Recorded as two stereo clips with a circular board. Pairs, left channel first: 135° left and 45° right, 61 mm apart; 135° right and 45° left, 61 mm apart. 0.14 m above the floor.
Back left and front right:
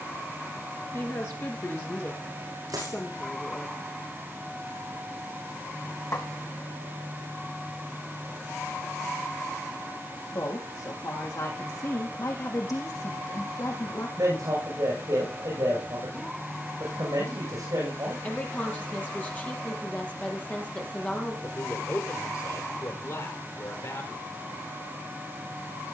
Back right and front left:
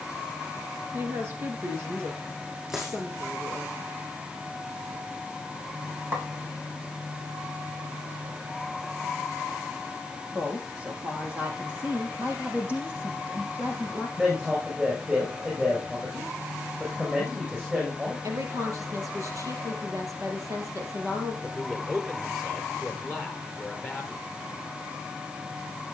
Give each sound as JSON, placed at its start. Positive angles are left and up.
{"t": 0.9, "sound": "a woman speaking", "azimuth_deg": 90, "distance_m": 3.0}
{"t": 2.7, "sound": "a dropped coin", "azimuth_deg": -35, "distance_m": 8.0}
{"t": 6.1, "sound": "a snare drum", "azimuth_deg": 100, "distance_m": 3.0}
{"t": 10.3, "sound": "a woman speaking", "azimuth_deg": 110, "distance_m": 6.0}
{"t": 14.2, "sound": "a man speaking", "azimuth_deg": -20, "distance_m": 7.5}
{"t": 18.2, "sound": "a woman speaking", "azimuth_deg": 70, "distance_m": 4.5}
{"t": 21.4, "sound": "a man speaking", "azimuth_deg": 135, "distance_m": 3.5}